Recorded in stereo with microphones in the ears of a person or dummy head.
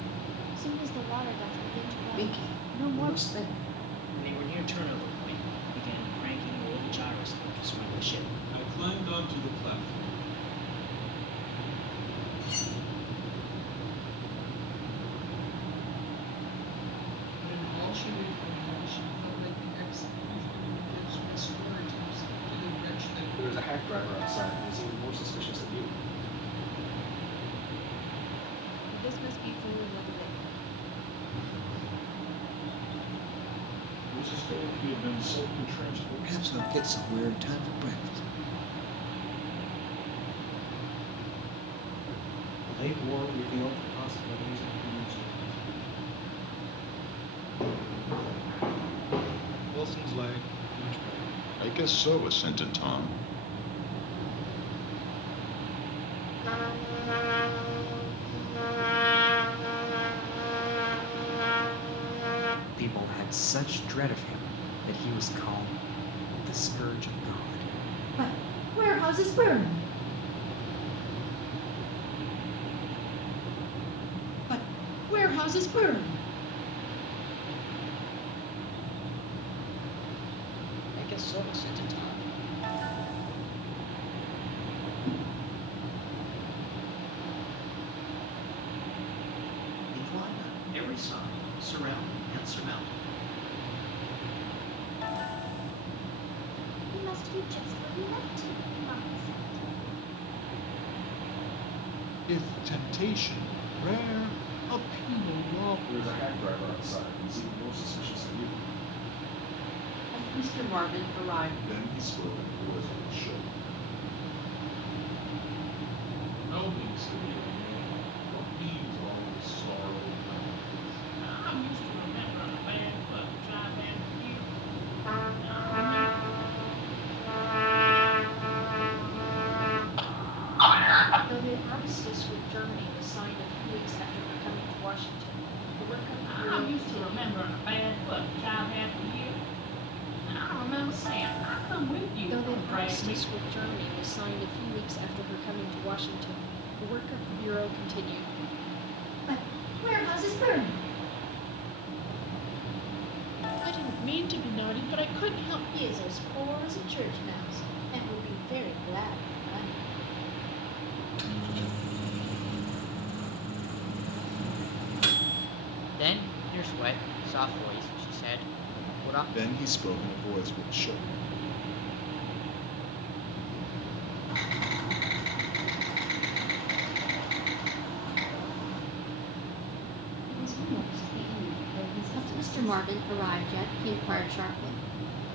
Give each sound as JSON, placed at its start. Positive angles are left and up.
{"t": 0.6, "sound": "a woman speaking", "side_deg": -35, "distance_m": 0.6}
{"t": 2.2, "sound": "a man speaking", "side_deg": 10, "distance_m": 2.5}
{"t": 4.2, "sound": "a man speaking", "side_deg": -45, "distance_m": 2.0}
{"t": 8.5, "sound": "a man speaking", "side_deg": -90, "distance_m": 6.5}
{"t": 12.4, "sound": "cutlery clinking", "side_deg": 20, "distance_m": 0.9}
{"t": 17.4, "sound": "a woman speaking", "side_deg": -60, "distance_m": 5.5}
{"t": 23.4, "sound": "a man speaking", "side_deg": -5, "distance_m": 4.0}
{"t": 28.9, "sound": "a woman speaking", "side_deg": 75, "distance_m": 0.8}
{"t": 31.3, "sound": "a phone buzzing", "side_deg": -70, "distance_m": 1.3}
{"t": 34.1, "sound": "a man speaking", "side_deg": -45, "distance_m": 5.0}
{"t": 36.2, "sound": "a man speaking", "side_deg": -65, "distance_m": 1.3}
{"t": 42.7, "sound": "a man speaking", "side_deg": 30, "distance_m": 1.7}
{"t": 47.6, "sound": "footsteps", "side_deg": 20, "distance_m": 2.0}
{"t": 49.7, "sound": "a man speaking", "side_deg": 5, "distance_m": 1.4}
{"t": 51.6, "sound": "a man speaking", "side_deg": 60, "distance_m": 0.9}
{"t": 56.4, "sound": "a trumpet", "side_deg": 20, "distance_m": 1.8}
{"t": 62.7, "sound": "a man speaking", "side_deg": 60, "distance_m": 0.8}
{"t": 68.2, "sound": "a woman speaking", "side_deg": -50, "distance_m": 1.3}
{"t": 74.5, "sound": "a woman speaking", "side_deg": 40, "distance_m": 1.8}
{"t": 81.0, "sound": "a man speaking", "side_deg": 45, "distance_m": 1.5}
{"t": 85.0, "sound": "a thud", "side_deg": -45, "distance_m": 1.9}
{"t": 89.9, "sound": "a man speaking", "side_deg": -70, "distance_m": 7.0}
{"t": 96.9, "sound": "a woman speaking", "side_deg": -50, "distance_m": 1.4}
{"t": 102.3, "sound": "a man speaking", "side_deg": 65, "distance_m": 0.7}
{"t": 105.9, "sound": "a man speaking", "side_deg": -30, "distance_m": 2.0}
{"t": 110.1, "sound": "a woman speaking", "side_deg": -10, "distance_m": 3.5}
{"t": 111.6, "sound": "a man speaking", "side_deg": -75, "distance_m": 5.0}
{"t": 116.5, "sound": "a man speaking", "side_deg": -75, "distance_m": 6.0}
{"t": 121.2, "sound": "a woman speaking", "side_deg": -85, "distance_m": 6.0}
{"t": 125.0, "sound": "a trumpet", "side_deg": 5, "distance_m": 4.0}
{"t": 130.0, "sound": "a man speaking", "side_deg": -25, "distance_m": 4.0}
{"t": 131.3, "sound": "a woman speaking", "side_deg": -20, "distance_m": 3.0}
{"t": 136.2, "sound": "a woman speaking", "side_deg": 5, "distance_m": 4.0}
{"t": 142.3, "sound": "a woman speaking", "side_deg": -25, "distance_m": 1.4}
{"t": 149.3, "sound": "a woman speaking", "side_deg": -55, "distance_m": 5.0}
{"t": 153.6, "sound": "a woman speaking", "side_deg": 35, "distance_m": 1.1}
{"t": 155.7, "sound": "a woman speaking", "side_deg": -30, "distance_m": 2.0}
{"t": 161.0, "sound": "a microwave", "side_deg": -30, "distance_m": 1.6}
{"t": 166.0, "sound": "a man speaking", "side_deg": 65, "distance_m": 0.6}
{"t": 169.3, "sound": "a man speaking", "side_deg": 50, "distance_m": 1.2}
{"t": 174.3, "sound": "typing on a keyboard", "side_deg": -25, "distance_m": 5.0}
{"t": 180.3, "sound": "a woman speaking", "side_deg": -10, "distance_m": 1.8}
{"t": 182.2, "sound": "a woman speaking", "side_deg": -15, "distance_m": 1.5}